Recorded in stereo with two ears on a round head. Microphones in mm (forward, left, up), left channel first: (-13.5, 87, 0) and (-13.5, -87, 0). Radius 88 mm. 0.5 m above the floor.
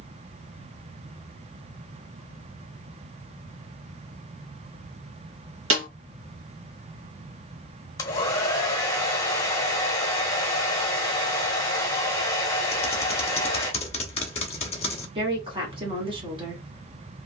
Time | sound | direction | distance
5.7 | a snare drum | 70° right (ahead or behind) | 1.1 m
8.0 | a hair dryer | 15° left (ahead or behind) | 1.1 m
12.7 | typing on a keyboard | 35° left (ahead or behind) | 1.0 m
15.2 | a woman speaking | 30° right (ahead or behind) | 1.5 m